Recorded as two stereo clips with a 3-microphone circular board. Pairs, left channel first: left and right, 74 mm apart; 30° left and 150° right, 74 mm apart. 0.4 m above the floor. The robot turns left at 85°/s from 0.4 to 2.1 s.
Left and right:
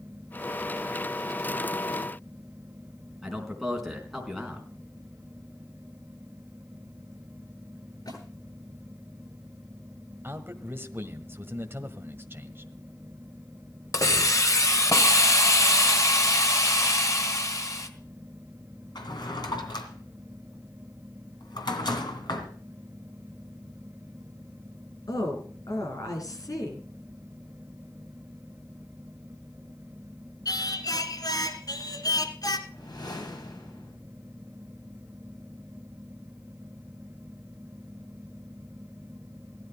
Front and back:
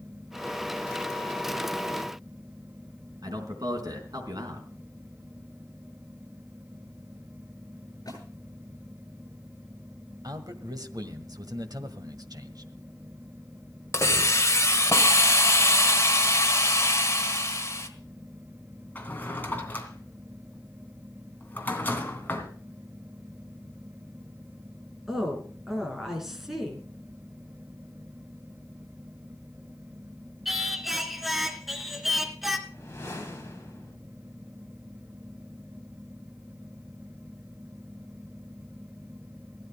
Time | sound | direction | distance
3.2 | a man speaking | straight behind | 4.5 m
8.1 | a splash | 70° left | 8.5 m
10.2 | a man speaking | 145° right | 1.6 m
13.9 | a hiss | 65° left | 1.6 m
18.9 | a drawer | 95° left | 2.5 m
25.1 | a woman speaking | 125° left | 4.5 m
30.4 | singing | 120° left | 1.5 m
32.7 | a whoosh | 85° left | 3 m